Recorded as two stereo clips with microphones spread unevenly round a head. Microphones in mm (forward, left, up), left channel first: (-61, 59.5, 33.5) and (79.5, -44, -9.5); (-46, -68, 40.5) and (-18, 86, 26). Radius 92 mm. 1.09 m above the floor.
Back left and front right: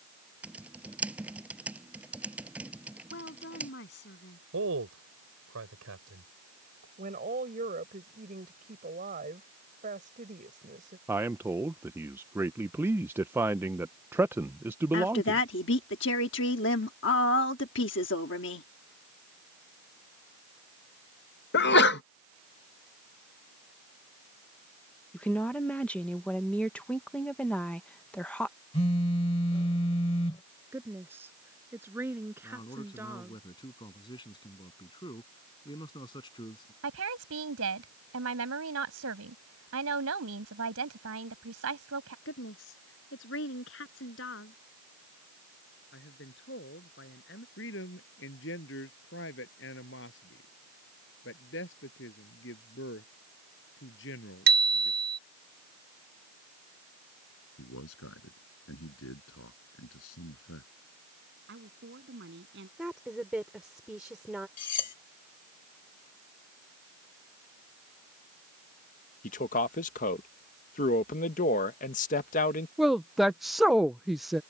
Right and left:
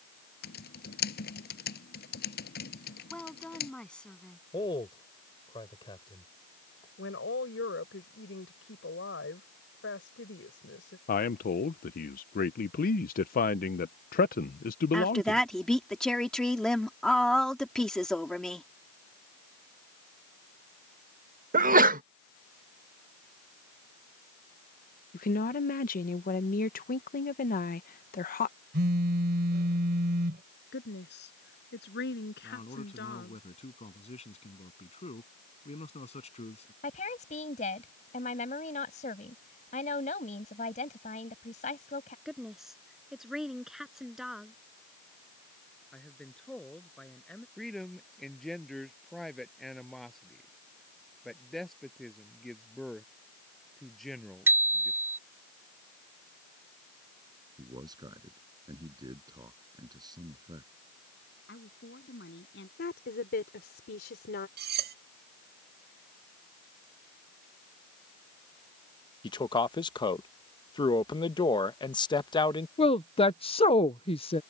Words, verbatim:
Well done, my servant. Hold, cried the captain. When all Europe is eating to keep alive, fastidiousness... I am told that he is greatly pleased at finding that Tretton is to belong After to that, he beat the cherry tree limb all to pieces over me. You cannot imagine in what a mere twinkling of an eye their hot... Goodness, it's raining cats now, in order and to know whether two propositions can both be true, we must know such truths. My parents being dead, and my memory not serving, I know no means of identifying the precise locale. Goodness, it's raining cats and dogs. I have been told by an em- Freedom engenders private animosities, but despotism gives birth to general indifference. He was guided, and he did talk, and to some effect. I will forward the money and... That is a bit of specious nonsense. He took off his coat, threw open the door, and stepped out in... Well, that's so, he said.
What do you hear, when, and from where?
0.4 s typing on a keyboard: 120° right
3.1 s a woman speaking: 175° left
4.5 s a man speaking: 35° right
7.0 s a woman speaking: 85° right
11.1 s a man speaking: 100° right
14.9 s a woman speaking: 175° left
21.5 s a sneeze: 110° left
25.1 s a woman speaking: 125° right
28.7 s a phone buzzing: 95° left
30.7 s a woman speaking: 115° right
32.4 s a man speaking: 150° right
36.8 s a woman speaking: 50° right
42.2 s a woman speaking: 165° left
45.9 s a man speaking: 175° left
47.6 s a man speaking: 170° left
54.5 s a bicycle bell: straight ahead
57.6 s a man speaking: 145° left
61.5 s a woman speaking: 70° right
62.8 s a woman speaking: 125° right
64.6 s cutlery clinking: 100° left
69.2 s a man speaking: 165° right
72.8 s a woman speaking: 95° right